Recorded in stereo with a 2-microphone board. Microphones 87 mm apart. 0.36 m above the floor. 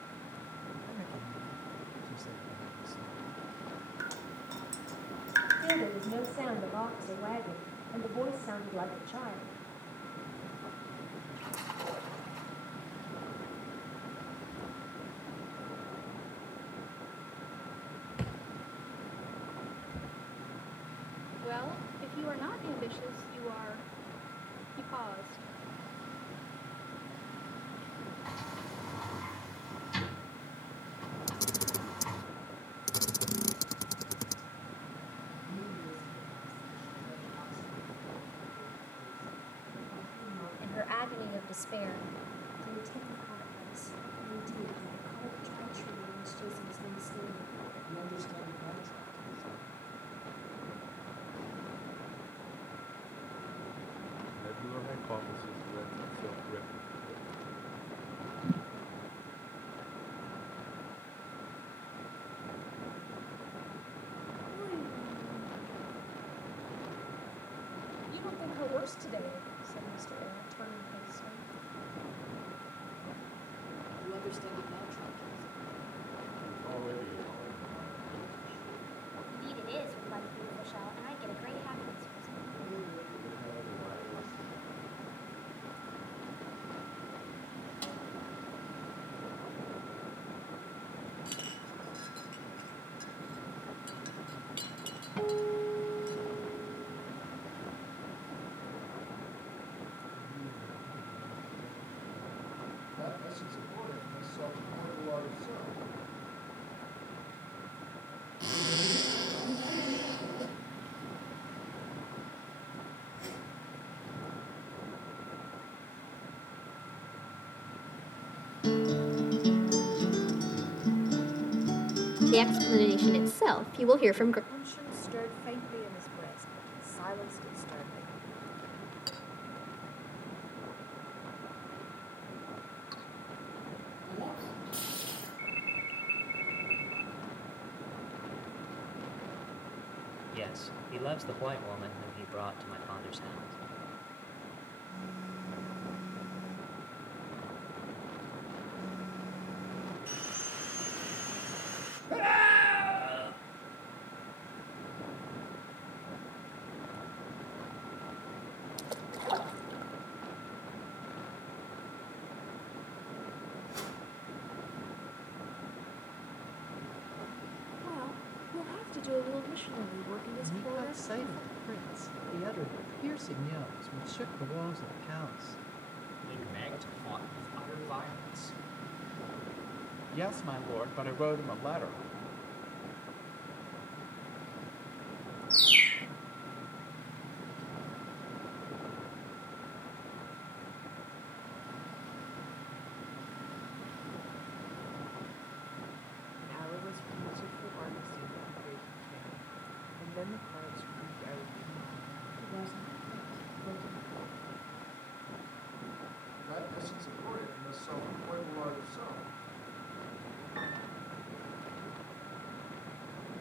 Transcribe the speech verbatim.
Still there was no sound of ox or wagon, and the voice sounded like a child. Well, if you are not ambitious, you are... He paused. In her agony of despair, they were taken out of us. And indeed, they were caught up treachery against Jason's name standing. You understand the contract? Nebular hypothesis lends itself directly to it. You don't think her worse today, said Mister Eyre, turning closer. You understand it now, Truncates? Already. Indeed it is, replied the beautiful child, and I get a great happiness for it. The explanation itself you will hear from... Conscience stirred faintly in his breast, but silenced it sternly. Yes, he loves the white woman whom he brought to my father's house. Do a little missionary work in this and he caught sight of the prince. He uttered piercing yells which shook the walls of the palace. Meggt fought with utter violence. Yes, my lord, but I wrote him a letter. Then the cards moved out. It wasn't. That isn't supported in the self-employable art of self.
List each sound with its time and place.
0.9 s a man speaking: 35° right (ahead or behind), 1.1 m; by 3.4 s 55° right (ahead or behind), 2.5 m
4.0 s dripping: 40° right (ahead or behind), 0.6 m
5.6 s a woman speaking: 10° right (ahead or behind), 2 m
11.4 s a splash: 40° right (ahead or behind), 3.5 m
14.5 s a thud: 10° right (ahead or behind), 1.3 m
21.4 s a woman speaking: 20° right (ahead or behind), 0.9 m
28.2 s a sliding door: centre (ahead or behind), 3 m
31.3 s a camera shutter: 45° left (ahead or behind), 0.5 m
35.4 s a woman speaking: 10° right (ahead or behind), 4 m
40.6 s a woman speaking: 30° left (ahead or behind), 1.2 m
42.6 s a woman speaking: 40° right (ahead or behind), 4 m
47.8 s a man speaking: 45° right (ahead or behind), 6.5 m
54.3 s a man speaking: 20° left (ahead or behind), 0.8 m
58.4 s a thud: 20° right (ahead or behind), 1.2 m
64.5 s a child speaking: 15° left (ahead or behind), 0.6 m
68.1 s a woman speaking: 45° left (ahead or behind), 1.9 m
74.0 s a man speaking: 20° right (ahead or behind), 3.5 m
76.4 s a man speaking: 20° right (ahead or behind), 3 m
79.3 s a woman speaking: 5° right (ahead or behind), 2.5 m
82.4 s a man speaking: 50° right (ahead or behind), 4.5 m
87.8 s a snare drum: 20° left (ahead or behind), 1.6 m
91.2 s a clink: 75° right (ahead or behind), 1.7 m
95.2 s a guitar: 10° right (ahead or behind), 1.3 m
100.1 s a man speaking: 40° right (ahead or behind), 3 m
103.0 s a man speaking: 75° right (ahead or behind), 6.5 m
108.4 s a zipper: 55° right (ahead or behind), 2.5 m
113.1 s a whoosh: 40° right (ahead or behind), 6.5 m
118.6 s a guitar: 70° left (ahead or behind), 0.7 m
122.3 s a woman speaking: centre (ahead or behind), 0.9 m
124.5 s a woman speaking: 25° left (ahead or behind), 1.0 m
129.1 s a clink: 65° right (ahead or behind), 2 m
134.1 s breaking glass: 80° right, 6 m
135.4 s an alarm: 40° right (ahead or behind), 4.5 m
140.3 s a man speaking: 5° right (ahead or behind), 1.3 m
144.9 s a phone buzzing: 35° left (ahead or behind), 1.2 m
150.1 s sawing: 25° right (ahead or behind), 1.7 m
152.1 s a scream: 65° right (ahead or behind), 5 m
158.8 s a splash: 60° right (ahead or behind), 1.0 m
163.7 s a whoosh: 40° right (ahead or behind), 3 m
167.8 s a woman speaking: 20° right (ahead or behind), 0.8 m
170.4 s a woman speaking: centre (ahead or behind), 1.0 m
176.2 s a man speaking: 5° right (ahead or behind), 3 m
180.1 s a woman speaking: 15° left (ahead or behind), 1.1 m
185.5 s a bird: 15° left (ahead or behind), 0.5 m
196.4 s a woman speaking: 20° right (ahead or behind), 1.2 m
202.4 s a woman speaking: 70° right (ahead or behind), 3.5 m
206.5 s a man speaking: 65° right (ahead or behind), 3.5 m
210.6 s a piano: 50° right (ahead or behind), 6.5 m